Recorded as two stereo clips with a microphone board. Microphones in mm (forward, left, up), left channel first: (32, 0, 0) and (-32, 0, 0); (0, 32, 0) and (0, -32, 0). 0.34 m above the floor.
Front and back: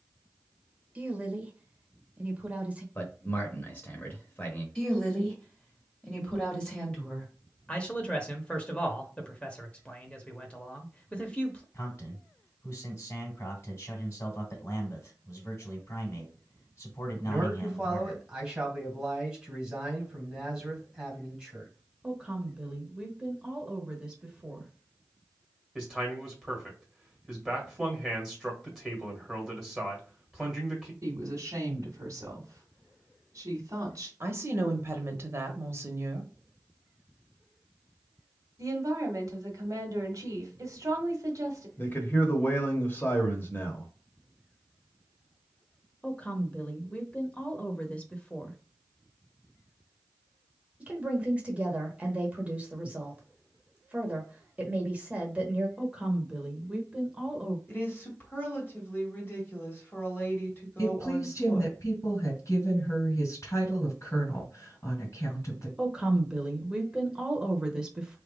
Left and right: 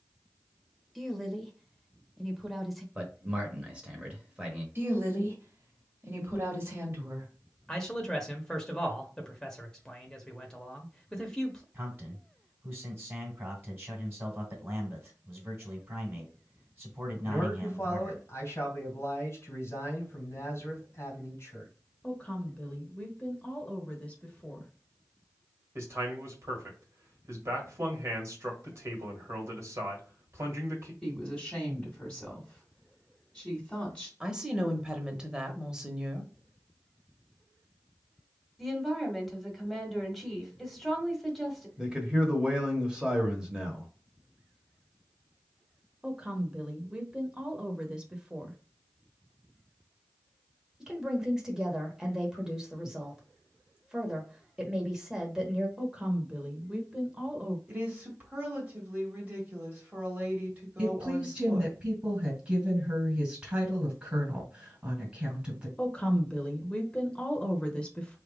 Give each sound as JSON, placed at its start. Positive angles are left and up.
{"t": 0.9, "sound": "a woman speaking", "azimuth_deg": 170, "distance_m": 0.9}
{"t": 3.0, "sound": "a man speaking", "azimuth_deg": -30, "distance_m": 0.9}
{"t": 4.8, "sound": "a woman speaking", "azimuth_deg": -65, "distance_m": 1.8}
{"t": 7.7, "sound": "a man speaking", "azimuth_deg": 25, "distance_m": 0.9}
{"t": 11.7, "sound": "a man speaking", "azimuth_deg": -40, "distance_m": 1.8}
{"t": 17.2, "sound": "a man speaking", "azimuth_deg": 105, "distance_m": 1.9}
{"t": 22.0, "sound": "a woman speaking", "azimuth_deg": 120, "distance_m": 1.2}
{"t": 25.8, "sound": "a man speaking", "azimuth_deg": -85, "distance_m": 1.9}
{"t": 31.0, "sound": "a woman speaking", "azimuth_deg": 165, "distance_m": 1.5}
{"t": 34.2, "sound": "a woman speaking", "azimuth_deg": -165, "distance_m": 1.1}
{"t": 38.6, "sound": "a woman speaking", "azimuth_deg": 175, "distance_m": 1.5}
{"t": 41.8, "sound": "a man speaking", "azimuth_deg": -20, "distance_m": 1.1}
{"t": 46.0, "sound": "a woman speaking", "azimuth_deg": -35, "distance_m": 0.8}
{"t": 50.8, "sound": "a woman speaking", "azimuth_deg": -160, "distance_m": 1.3}
{"t": 55.8, "sound": "a woman speaking", "azimuth_deg": -125, "distance_m": 0.9}
{"t": 57.7, "sound": "a woman speaking", "azimuth_deg": -40, "distance_m": 1.9}
{"t": 60.8, "sound": "a woman speaking", "azimuth_deg": -20, "distance_m": 2.0}
{"t": 65.8, "sound": "a woman speaking", "azimuth_deg": 120, "distance_m": 0.9}